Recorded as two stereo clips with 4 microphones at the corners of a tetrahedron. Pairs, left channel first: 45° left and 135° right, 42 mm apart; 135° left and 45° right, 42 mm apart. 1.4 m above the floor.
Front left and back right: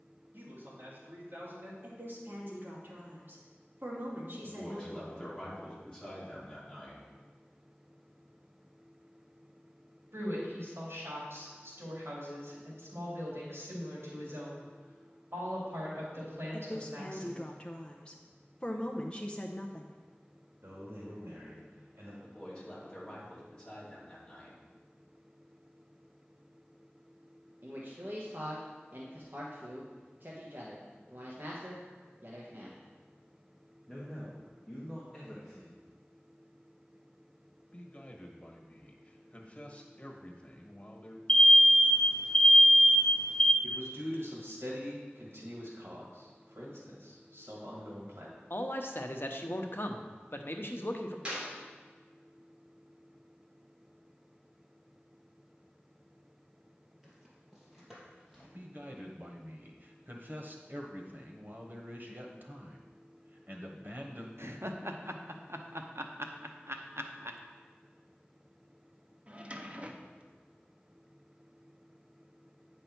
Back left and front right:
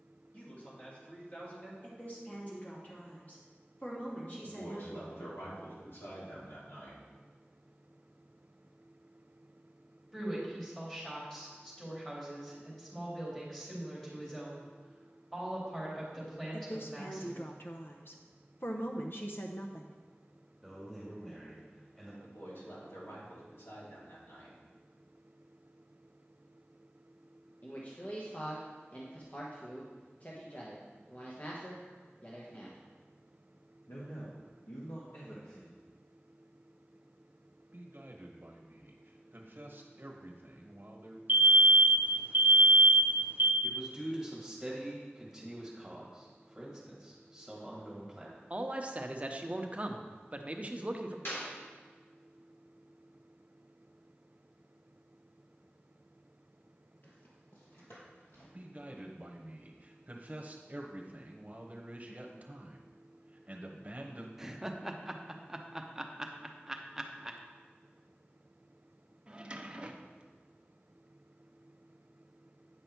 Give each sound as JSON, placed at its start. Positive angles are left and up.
{"t": 0.3, "sound": "a man speaking", "azimuth_deg": -170, "distance_m": 2.5}
{"t": 1.8, "sound": "a woman speaking", "azimuth_deg": -170, "distance_m": 2.5}
{"t": 4.4, "sound": "a man speaking", "azimuth_deg": 120, "distance_m": 3.5}
{"t": 10.1, "sound": "a woman speaking", "azimuth_deg": -145, "distance_m": 3.0}
{"t": 16.5, "sound": "a woman speaking", "azimuth_deg": 110, "distance_m": 0.6}
{"t": 20.6, "sound": "a man speaking", "azimuth_deg": -145, "distance_m": 2.0}
{"t": 22.2, "sound": "a man speaking", "azimuth_deg": 115, "distance_m": 2.5}
{"t": 27.6, "sound": "a man speaking", "azimuth_deg": -170, "distance_m": 1.0}
{"t": 33.9, "sound": "a man speaking", "azimuth_deg": 130, "distance_m": 1.7}
{"t": 37.7, "sound": "a man speaking", "azimuth_deg": -10, "distance_m": 1.2}
{"t": 41.3, "sound": "an alarm", "azimuth_deg": -15, "distance_m": 0.8}
{"t": 43.6, "sound": "a man speaking", "azimuth_deg": -135, "distance_m": 2.0}
{"t": 48.5, "sound": "a man speaking", "azimuth_deg": 15, "distance_m": 0.8}
{"t": 51.2, "sound": "a clap", "azimuth_deg": 160, "distance_m": 3.5}
{"t": 57.0, "sound": "footsteps", "azimuth_deg": 145, "distance_m": 2.0}
{"t": 58.5, "sound": "a man speaking", "azimuth_deg": -100, "distance_m": 1.1}
{"t": 64.4, "sound": "laughter", "azimuth_deg": -125, "distance_m": 0.8}
{"t": 69.3, "sound": "a drawer", "azimuth_deg": -95, "distance_m": 0.6}